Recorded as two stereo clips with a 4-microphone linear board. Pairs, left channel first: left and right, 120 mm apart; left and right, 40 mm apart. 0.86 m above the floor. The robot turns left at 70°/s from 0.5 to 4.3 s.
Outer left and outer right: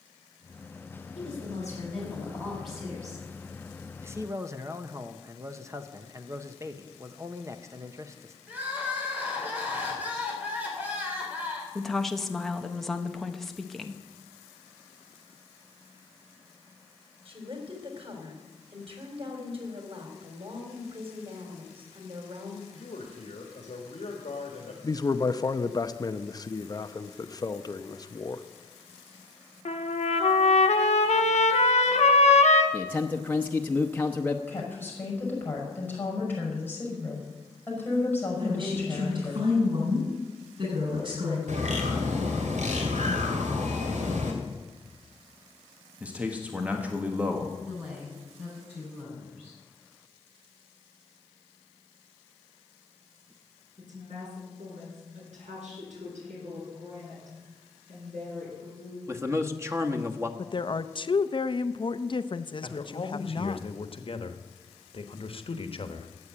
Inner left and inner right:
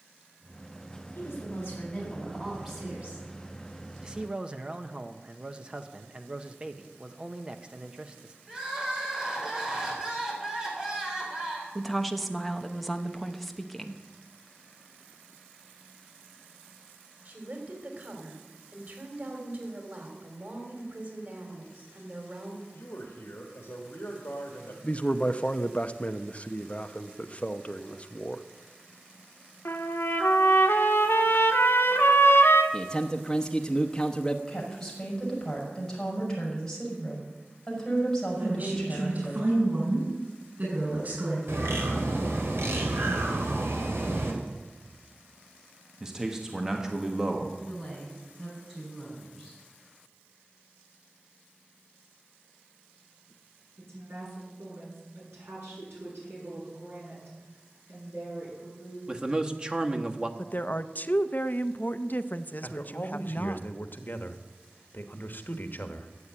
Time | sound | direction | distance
1.1 | a woman speaking | 105° left | 7 m
4.0 | a man speaking | 20° right (ahead or behind) | 0.9 m
8.5 | crying | 15° right (ahead or behind) | 3.5 m
11.8 | a woman speaking | centre (ahead or behind) | 1.0 m
17.2 | a woman speaking | 50° right (ahead or behind) | 3.5 m
22.7 | a man speaking | 65° left (ahead or behind) | 1.8 m
24.8 | a man speaking | 30° left (ahead or behind) | 0.7 m
29.6 | a trumpet | 70° left (ahead or behind) | 1.5 m
32.7 | a man speaking | 15° left (ahead or behind) | 0.8 m
34.5 | a woman speaking | 15° left (ahead or behind) | 5.5 m
38.4 | a woman speaking | 50° right (ahead or behind) | 8 m
41.5 | a bird | 80° right | 2.5 m
46.0 | a man speaking | 10° right (ahead or behind) | 1.5 m
47.6 | a woman speaking | 10° right (ahead or behind) | 7 m
53.8 | a woman speaking | 85° right | 9.5 m
59.1 | a man speaking | 25° right (ahead or behind) | 1.2 m
60.4 | a woman speaking | 40° left (ahead or behind) | 0.6 m
62.6 | a man speaking | 50° left (ahead or behind) | 1.1 m